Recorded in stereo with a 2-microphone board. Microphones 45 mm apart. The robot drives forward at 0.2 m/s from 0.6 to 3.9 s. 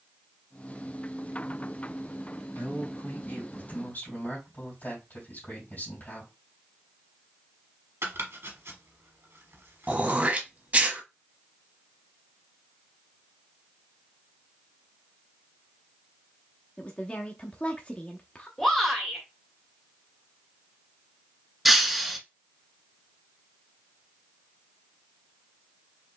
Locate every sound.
2.5 s a man speaking: 50° left (ahead or behind), 2.5 m; by 6.3 s 45° left (ahead or behind), 3 m
8.0 s chopping: 75° right (ahead or behind), 1.2 m
9.9 s throat clearing: 35° right (ahead or behind), 0.9 m
16.8 s a woman speaking: 25° left (ahead or behind), 0.6 m
18.6 s a shout: 5° left (ahead or behind), 1.8 m
21.6 s breaking glass: centre (ahead or behind), 0.8 m